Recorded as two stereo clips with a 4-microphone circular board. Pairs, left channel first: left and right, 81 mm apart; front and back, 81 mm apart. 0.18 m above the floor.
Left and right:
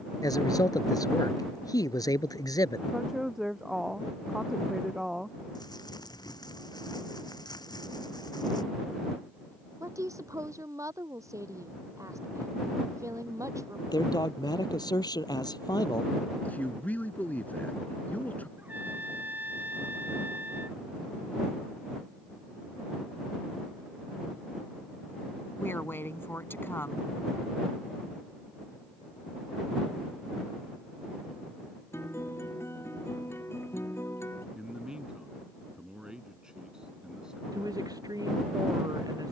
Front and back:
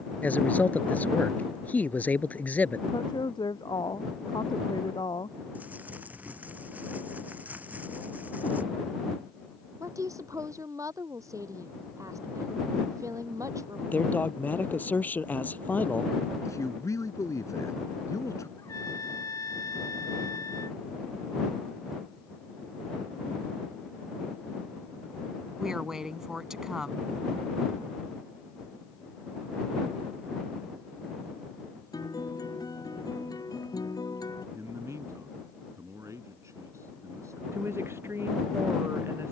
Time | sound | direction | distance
0.2 | a man speaking | 65° left | ?
2.9 | a woman speaking | 5° right | ?
5.5 | crumpling | 110° left | ?
9.8 | a woman speaking | 135° right | ?
13.9 | a man speaking | 65° left | ?
16.4 | a man speaking | 25° left | ?
18.6 | a trumpet | 30° right | ?
25.6 | a woman speaking | 105° left | ?
31.9 | a guitar | 30° left | ?
34.5 | a man speaking | 165° right | ?
37.5 | a woman speaking | 125° right | ?